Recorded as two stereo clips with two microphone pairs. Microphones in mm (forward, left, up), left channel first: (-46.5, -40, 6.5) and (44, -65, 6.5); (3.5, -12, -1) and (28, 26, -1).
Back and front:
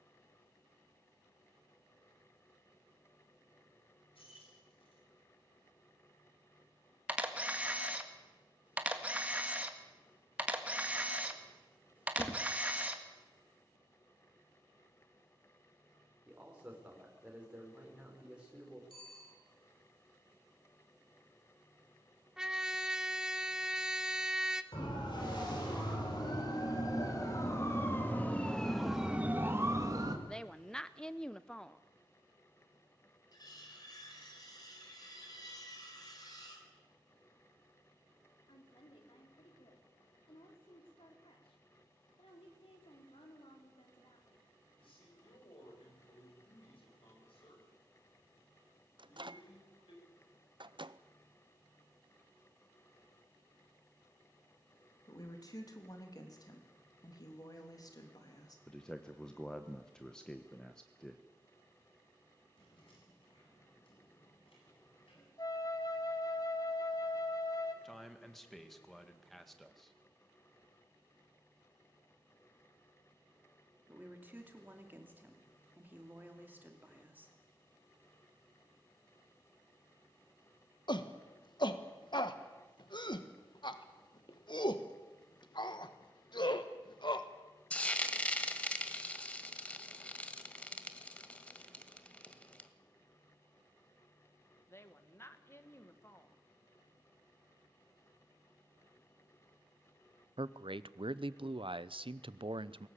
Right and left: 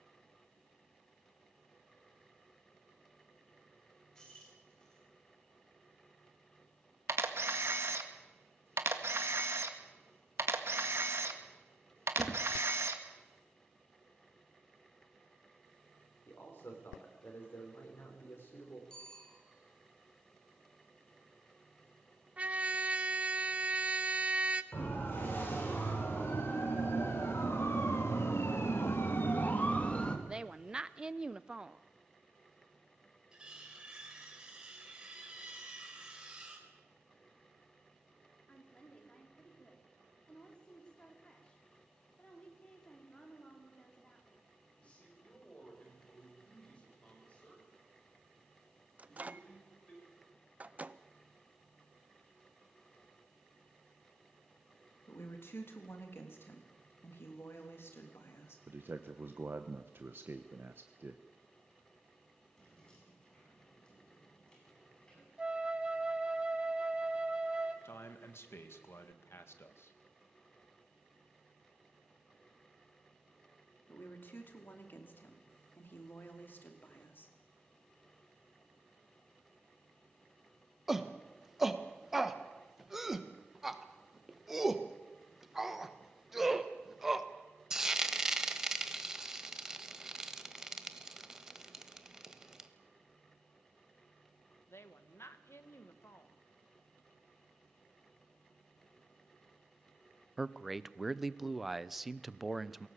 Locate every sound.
4.2 s keys jangling: 160° left, 6 m
7.1 s a camera shutter: 55° left, 1.8 m
12.2 s a thud: 150° left, 0.9 m
16.2 s a man speaking: 90° right, 6 m
18.9 s a bicycle bell: 165° left, 9.5 m
22.4 s a trumpet: 60° left, 0.8 m
24.7 s a siren: 160° right, 6 m; by 30.2 s 60° right, 2.5 m
30.3 s a woman speaking: 90° left, 0.5 m
33.3 s cutlery clinking: 125° left, 4.5 m
38.5 s a woman speaking: 170° left, 4.5 m
44.8 s a man speaking: 175° left, 7.5 m
49.0 s a microwave: 5° left, 0.6 m
55.1 s a woman speaking: 150° right, 3 m
58.7 s a man speaking: 85° left, 1.0 m
62.6 s keys jangling: 165° left, 8.5 m
65.4 s a flute: 120° left, 1.8 m
67.8 s a man speaking: 105° right, 2 m
73.9 s a woman speaking: 85° right, 3 m
80.9 s a shout: 135° left, 1.2 m
87.7 s frying: 110° left, 1.4 m
94.7 s a woman speaking: 135° right, 1.6 m
100.4 s a man speaking: 30° right, 0.8 m